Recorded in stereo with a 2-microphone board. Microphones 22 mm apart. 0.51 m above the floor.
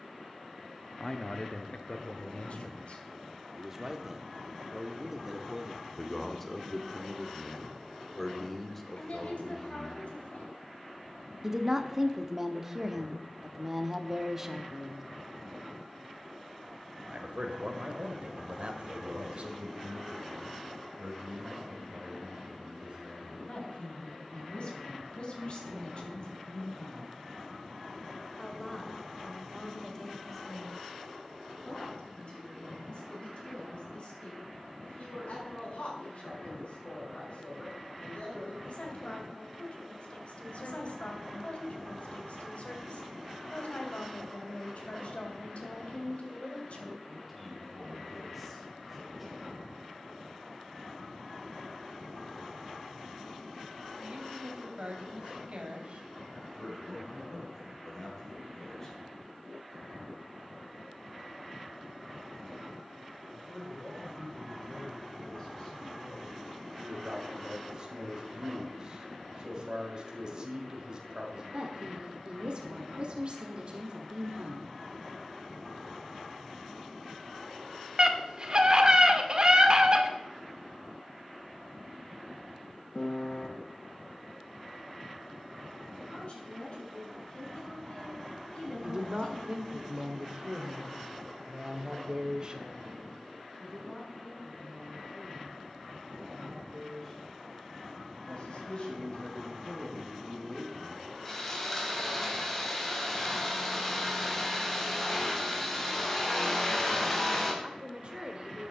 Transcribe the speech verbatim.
I nodded and picked up one of the instruments. He was right then. Play a little bit of Gilda. The gods of the primitive man heard news of fellow humanity. He did not think that the man would hear him, but the man had very sharp ears. I prefer to form my own opinion than that of the gods of the primitive man heard news of fellow humanity. What humanity in Israel Christmas signature mean? Allah, and Thousand a Day plus one. What materials details this statement? He were at no hobby checking the spoil price over. Together, Some thoughtful, portrait stakes to the surface. Some thoughtful, portrait stakes to the surface. No time at all for the family trudged on until I came to the little church. What do you call this signature? Do you mean with regard to Mister Garish? I prefer to form my own opinion without the aid of Garish. I've heard that all people get married because of superiority. He adopted what was known as rules, so far as to accede to his proposition. But he, in this war, Christmas stand a chance of being hung. Aren't you glad you wore your pig-tailed hair? Even he did not think that the man would hear him, but the man had very sharp ears. He did not think that the man would hear him, but the man had very sharp ears. My suspicions have been thoroughly reawakened. After maturity, the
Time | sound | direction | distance
1.0 | a man speaking | 20° left (ahead or behind) | 0.7 m
3.6 | a man speaking | 20° right (ahead or behind) | 1.1 m
5.9 | a man speaking | 10° left (ahead or behind) | 1.5 m
9.0 | a woman speaking | 70° left (ahead or behind) | 3.5 m
11.4 | a woman speaking | 20° right (ahead or behind) | 0.9 m
17.1 | a man speaking | 60° right (ahead or behind) | 1.8 m
18.8 | a man speaking | 40° right (ahead or behind) | 3 m
23.5 | a woman speaking | 45° left (ahead or behind) | 4 m
28.4 | a woman speaking | 15° left (ahead or behind) | 2 m
31.6 | a woman speaking | 50° left (ahead or behind) | 6 m
34.8 | a man speaking | 65° left (ahead or behind) | 6.5 m
38.6 | a woman speaking | 55° left (ahead or behind) | 3 m
40.6 | a woman speaking | 60° left (ahead or behind) | 2.5 m
47.1 | a man speaking | 5° right (ahead or behind) | 4 m
54.0 | a woman speaking | 60° right (ahead or behind) | 3.5 m
56.3 | a man speaking | 20° left (ahead or behind) | 4.5 m
63.3 | a man speaking | 35° left (ahead or behind) | 7.5 m
66.8 | a man speaking | 35° right (ahead or behind) | 2.5 m
71.5 | a woman speaking | 50° right (ahead or behind) | 1.6 m
78.0 | a scream | 35° right (ahead or behind) | 1.7 m
83.0 | a piano | 35° left (ahead or behind) | 0.7 m
86.1 | a woman speaking | 50° left (ahead or behind) | 7.5 m
88.8 | a woman speaking | 35° right (ahead or behind) | 1.7 m
93.6 | a woman speaking | 10° left (ahead or behind) | 4 m
98.3 | a man speaking | 45° left (ahead or behind) | 4.5 m
101.2 | sawing | 15° left (ahead or behind) | 3 m
107.6 | a woman speaking | 45° right (ahead or behind) | 2 m